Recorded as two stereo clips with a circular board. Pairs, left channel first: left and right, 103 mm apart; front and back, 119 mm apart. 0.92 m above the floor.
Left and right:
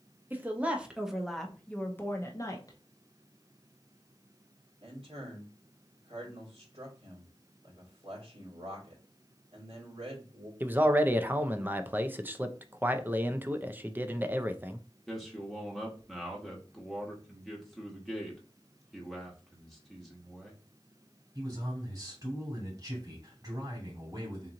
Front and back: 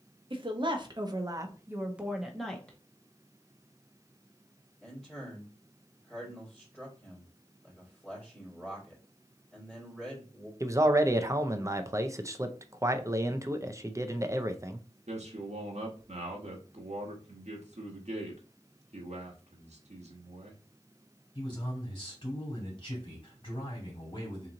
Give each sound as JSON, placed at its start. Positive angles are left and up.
{"t": 0.3, "sound": "a woman speaking", "azimuth_deg": -155, "distance_m": 1.1}
{"t": 4.8, "sound": "a man speaking", "azimuth_deg": -90, "distance_m": 2.0}
{"t": 10.6, "sound": "a man speaking", "azimuth_deg": -145, "distance_m": 0.5}
{"t": 15.1, "sound": "a man speaking", "azimuth_deg": 175, "distance_m": 1.0}
{"t": 21.4, "sound": "a man speaking", "azimuth_deg": -40, "distance_m": 2.5}